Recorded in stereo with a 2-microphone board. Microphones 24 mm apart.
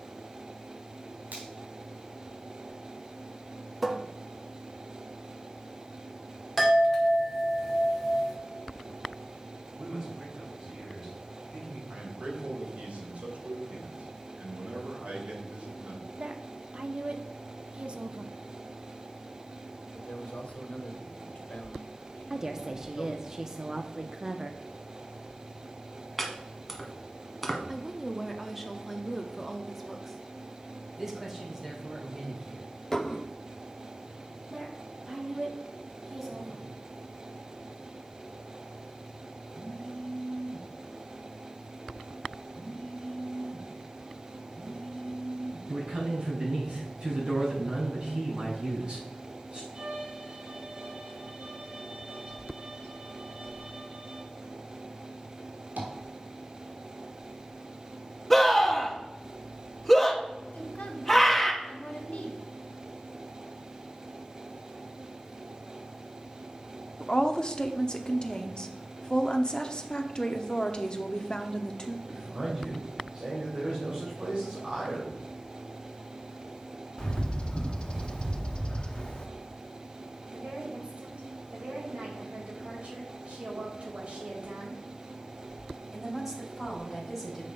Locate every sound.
1.3 s a finger snap: 80° right, 3.5 m
3.8 s a cupboard door: centre (ahead or behind), 0.6 m
6.6 s a chime: 5° left (ahead or behind), 2.0 m
9.8 s a man speaking: 25° right (ahead or behind), 4.5 m
11.9 s a man speaking: 55° right (ahead or behind), 2.5 m
16.2 s a woman speaking: 45° right (ahead or behind), 0.8 m
19.9 s a man speaking: 60° left (ahead or behind), 1.4 m
22.3 s a woman speaking: 25° right (ahead or behind), 0.6 m
26.2 s chopping: centre (ahead or behind), 1.4 m
27.7 s a woman speaking: 5° right (ahead or behind), 0.7 m
31.0 s a man speaking: 10° right (ahead or behind), 2.5 m
32.9 s dishes clattering: 15° left (ahead or behind), 0.7 m
34.5 s a woman speaking: 10° right (ahead or behind), 3.5 m
39.5 s a phone buzzing: 40° left (ahead or behind), 2 m
45.7 s a man speaking: 35° right (ahead or behind), 4.5 m
49.7 s a violin: 35° right (ahead or behind), 1.5 m
55.8 s tapping: 80° right, 2.5 m
58.3 s a scream: 10° left (ahead or behind), 1.0 m
60.5 s a woman speaking: 60° left (ahead or behind), 1.6 m
67.0 s a woman speaking: 30° left (ahead or behind), 0.9 m
72.0 s a man speaking: 40° right (ahead or behind), 2 m
77.0 s a bird: 35° left (ahead or behind), 0.7 m
80.3 s a woman speaking: 50° right (ahead or behind), 3.5 m
85.9 s a woman speaking: 5° right (ahead or behind), 4 m